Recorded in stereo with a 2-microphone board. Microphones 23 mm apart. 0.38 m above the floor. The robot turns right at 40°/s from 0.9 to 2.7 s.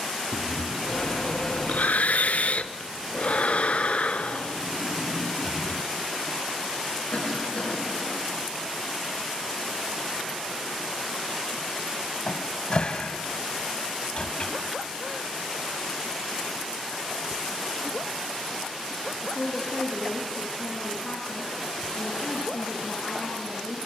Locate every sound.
0.3 s breathing: 50° left (ahead or behind), 0.9 m; by 5.8 s 55° left (ahead or behind), 0.9 m
7.1 s a cough: 65° left (ahead or behind), 8 m
12.3 s a cupboard door: 40° left (ahead or behind), 2.5 m
19.2 s a woman speaking: 25° left (ahead or behind), 4.5 m